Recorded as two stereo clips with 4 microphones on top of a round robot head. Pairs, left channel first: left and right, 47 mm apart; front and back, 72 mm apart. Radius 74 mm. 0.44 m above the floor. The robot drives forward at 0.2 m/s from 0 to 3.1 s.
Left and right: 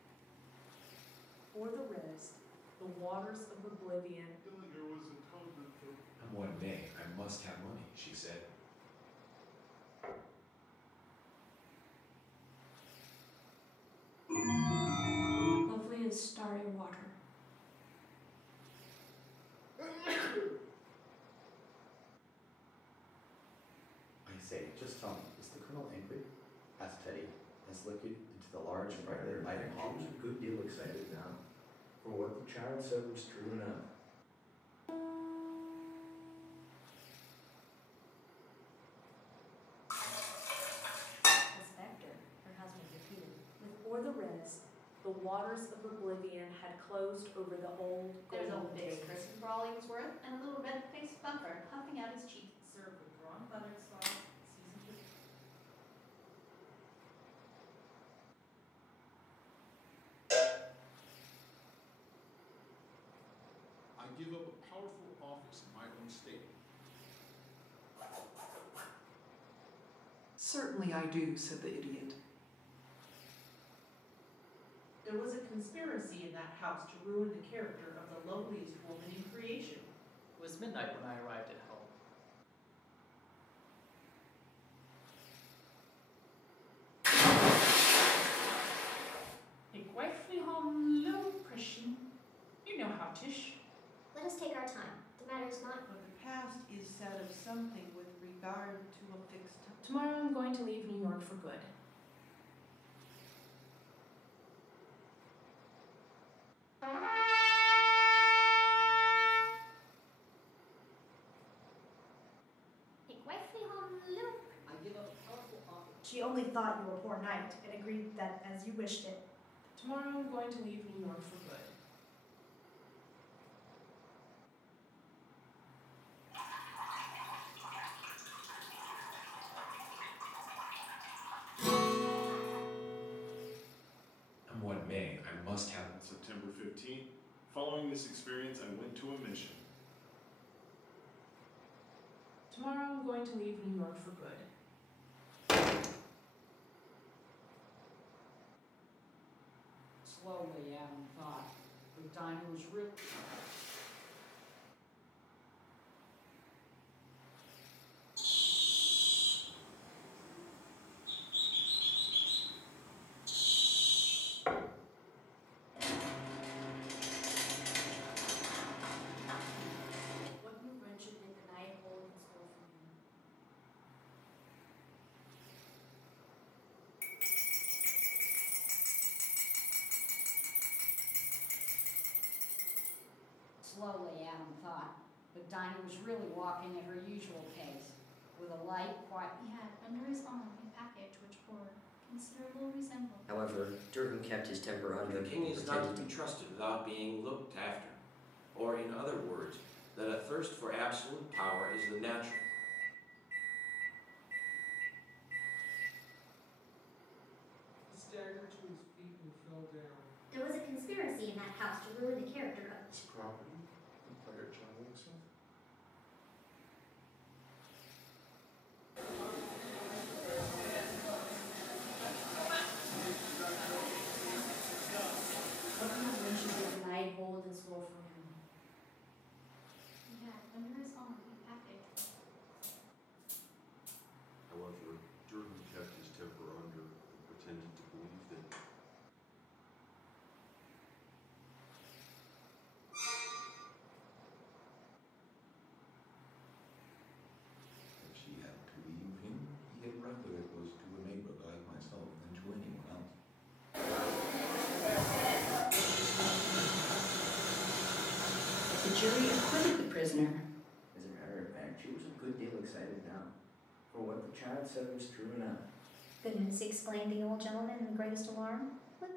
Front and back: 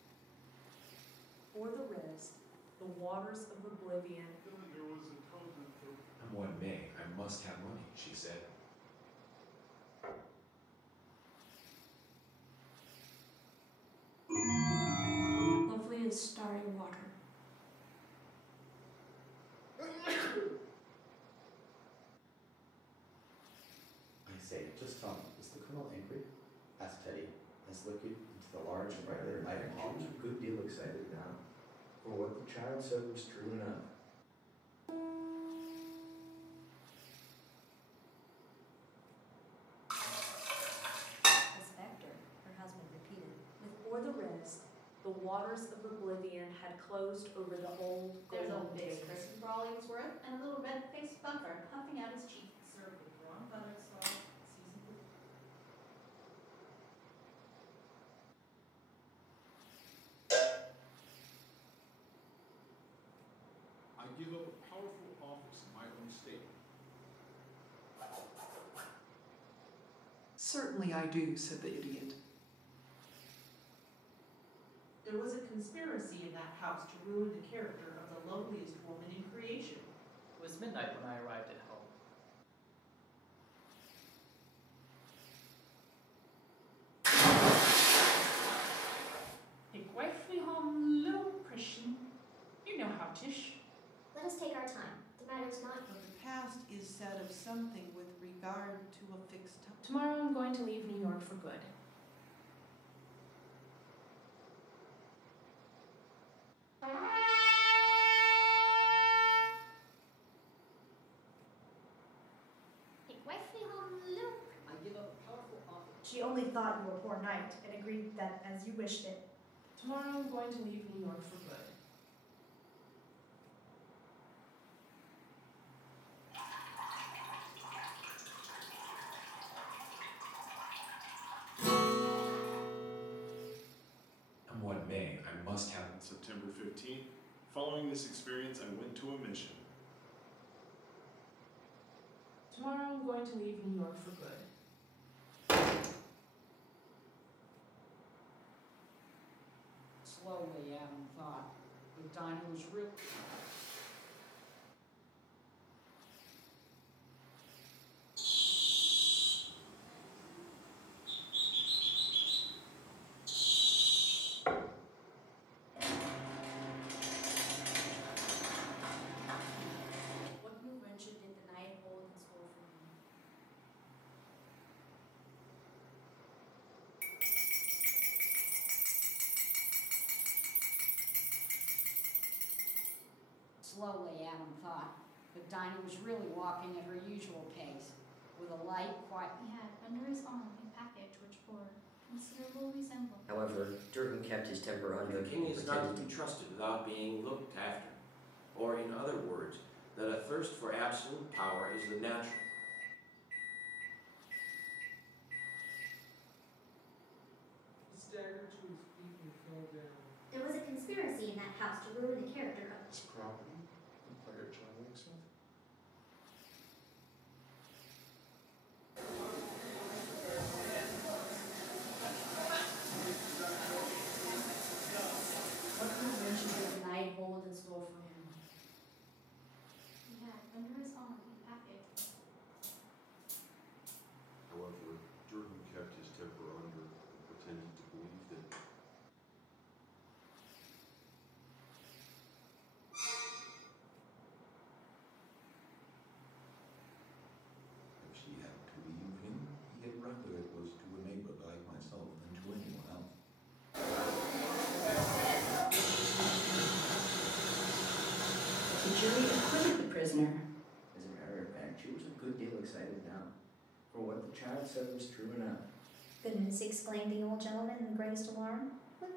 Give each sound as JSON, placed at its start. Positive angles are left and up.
{"t": 1.5, "sound": "a woman speaking", "azimuth_deg": -40, "distance_m": 0.8}
{"t": 4.4, "sound": "a man speaking", "azimuth_deg": -130, "distance_m": 0.9}
{"t": 6.2, "sound": "a man speaking", "azimuth_deg": -55, "distance_m": 1.1}
{"t": 10.0, "sound": "knocking", "azimuth_deg": -150, "distance_m": 1.2}
{"t": 14.3, "sound": "a chime", "azimuth_deg": 140, "distance_m": 0.8}
{"t": 15.7, "sound": "a woman speaking", "azimuth_deg": 95, "distance_m": 0.9}
{"t": 19.8, "sound": "a sneeze", "azimuth_deg": -75, "distance_m": 0.8}
{"t": 24.3, "sound": "a man speaking", "azimuth_deg": 165, "distance_m": 1.1}
{"t": 28.9, "sound": "a man speaking", "azimuth_deg": -115, "distance_m": 1.5}
{"t": 34.9, "sound": "a piano", "azimuth_deg": 155, "distance_m": 0.5}
{"t": 39.9, "sound": "dishes clattering", "azimuth_deg": 100, "distance_m": 0.8}
{"t": 41.5, "sound": "a woman speaking", "azimuth_deg": 105, "distance_m": 0.7}
{"t": 43.8, "sound": "a woman speaking", "azimuth_deg": -110, "distance_m": 0.9}
{"t": 48.3, "sound": "a woman speaking", "azimuth_deg": -135, "distance_m": 1.1}
{"t": 52.6, "sound": "a woman speaking", "azimuth_deg": -115, "distance_m": 1.8}
{"t": 54.0, "sound": "a camera shutter", "azimuth_deg": 155, "distance_m": 0.5}
{"t": 60.3, "sound": "a cowbell", "azimuth_deg": -50, "distance_m": 1.1}
{"t": 64.0, "sound": "a man speaking", "azimuth_deg": -5, "distance_m": 0.7}
{"t": 68.0, "sound": "a zipper", "azimuth_deg": -115, "distance_m": 1.2}
{"t": 70.4, "sound": "a woman speaking", "azimuth_deg": -65, "distance_m": 0.8}
{"t": 75.0, "sound": "a woman speaking", "azimuth_deg": -110, "distance_m": 1.8}
{"t": 80.4, "sound": "a man speaking", "azimuth_deg": 145, "distance_m": 0.7}
{"t": 87.0, "sound": "a splash", "azimuth_deg": -130, "distance_m": 2.0}
{"t": 89.7, "sound": "a woman speaking", "azimuth_deg": 125, "distance_m": 1.0}
{"t": 94.1, "sound": "a woman speaking", "azimuth_deg": 155, "distance_m": 1.3}
{"t": 95.9, "sound": "a woman speaking", "azimuth_deg": 90, "distance_m": 0.8}
{"t": 99.8, "sound": "a woman speaking", "azimuth_deg": -65, "distance_m": 0.8}
{"t": 106.8, "sound": "a trumpet", "azimuth_deg": 165, "distance_m": 0.6}
{"t": 113.1, "sound": "a woman speaking", "azimuth_deg": -90, "distance_m": 0.8}
{"t": 114.7, "sound": "a man speaking", "azimuth_deg": -55, "distance_m": 0.9}
{"t": 116.0, "sound": "a woman speaking", "azimuth_deg": -175, "distance_m": 0.8}
{"t": 119.8, "sound": "a woman speaking", "azimuth_deg": 170, "distance_m": 1.5}
{"t": 126.3, "sound": "dripping", "azimuth_deg": -105, "distance_m": 1.8}
{"t": 131.6, "sound": "a guitar", "azimuth_deg": -20, "distance_m": 1.2}
{"t": 134.5, "sound": "a man speaking", "azimuth_deg": 155, "distance_m": 1.4}
{"t": 135.9, "sound": "a man speaking", "azimuth_deg": 75, "distance_m": 0.8}
{"t": 142.5, "sound": "a woman speaking", "azimuth_deg": 180, "distance_m": 1.6}
{"t": 145.5, "sound": "a door slam", "azimuth_deg": -155, "distance_m": 0.5}
{"t": 150.1, "sound": "a woman speaking", "azimuth_deg": -80, "distance_m": 0.9}
{"t": 153.0, "sound": "a splash", "azimuth_deg": -170, "distance_m": 1.5}
{"t": 158.2, "sound": "a bird", "azimuth_deg": -120, "distance_m": 0.7}
{"t": 164.5, "sound": "knocking", "azimuth_deg": -30, "distance_m": 0.6}
{"t": 165.8, "sound": "a squeak", "azimuth_deg": 150, "distance_m": 0.8}
{"t": 170.4, "sound": "a woman speaking", "azimuth_deg": -90, "distance_m": 1.0}
{"t": 177.0, "sound": "cutlery clinking", "azimuth_deg": 105, "distance_m": 1.0}
{"t": 183.6, "sound": "a woman speaking", "azimuth_deg": 75, "distance_m": 0.7}
{"t": 189.4, "sound": "a woman speaking", "azimuth_deg": -20, "distance_m": 0.9}
{"t": 193.3, "sound": "a man speaking", "azimuth_deg": -175, "distance_m": 0.8}
{"t": 195.0, "sound": "a man speaking", "azimuth_deg": -30, "distance_m": 1.1}
{"t": 201.3, "sound": "a microwave", "azimuth_deg": -100, "distance_m": 1.5}
{"t": 207.9, "sound": "a woman speaking", "azimuth_deg": -170, "distance_m": 2.0}
{"t": 210.3, "sound": "a woman speaking", "azimuth_deg": -145, "distance_m": 2.0}
{"t": 212.9, "sound": "a man speaking", "azimuth_deg": -85, "distance_m": 1.1}
{"t": 219.0, "sound": "frying", "azimuth_deg": 155, "distance_m": 1.1}
{"t": 225.8, "sound": "a woman speaking", "azimuth_deg": -95, "distance_m": 1.7}
{"t": 230.1, "sound": "a woman speaking", "azimuth_deg": 135, "distance_m": 1.4}
{"t": 232.0, "sound": "a dropped coin", "azimuth_deg": -145, "distance_m": 1.7}
{"t": 234.5, "sound": "a man speaking", "azimuth_deg": -40, "distance_m": 0.9}
{"t": 238.5, "sound": "chopping", "azimuth_deg": -35, "distance_m": 1.4}
{"t": 242.9, "sound": "a squeak", "azimuth_deg": -100, "distance_m": 1.6}
{"t": 248.0, "sound": "a man speaking", "azimuth_deg": 145, "distance_m": 1.1}
{"t": 253.7, "sound": "frying", "azimuth_deg": -145, "distance_m": 1.3}
{"t": 255.7, "sound": "boiling", "azimuth_deg": -110, "distance_m": 0.7}
{"t": 258.7, "sound": "a woman speaking", "azimuth_deg": 170, "distance_m": 1.0}
{"t": 260.9, "sound": "a man speaking", "azimuth_deg": -100, "distance_m": 1.2}
{"t": 266.2, "sound": "a woman speaking", "azimuth_deg": -135, "distance_m": 0.9}